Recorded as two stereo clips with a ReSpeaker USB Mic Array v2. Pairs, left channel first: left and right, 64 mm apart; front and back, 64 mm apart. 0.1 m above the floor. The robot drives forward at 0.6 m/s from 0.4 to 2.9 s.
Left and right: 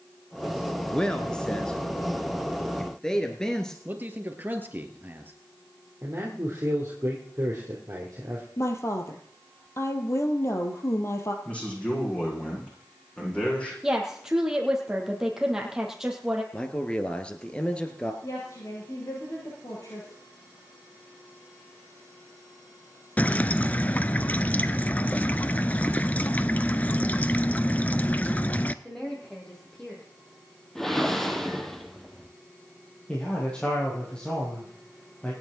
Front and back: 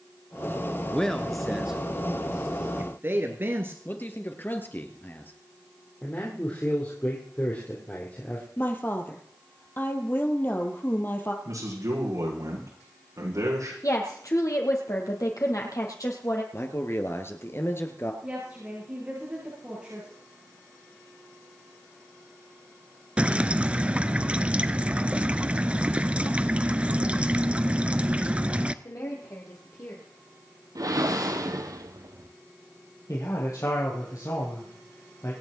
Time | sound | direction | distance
0.9 | a man speaking | 40° left | 1.3 m
3.9 | a man speaking | 45° right | 2 m
6.0 | a man speaking | 55° right | 3.5 m
8.6 | a woman speaking | 50° left | 2 m
11.4 | a man speaking | 160° left | 6 m
13.8 | a woman speaking | 10° right | 3 m
16.5 | a man speaking | 20° left | 1.8 m
18.2 | a woman speaking | 110° left | 7 m
23.2 | dripping | 130° left | 0.5 m
28.8 | a woman speaking | 10° left | 4.5 m
30.8 | a whoosh | 175° left | 1.2 m
33.1 | a man speaking | 15° left | 4 m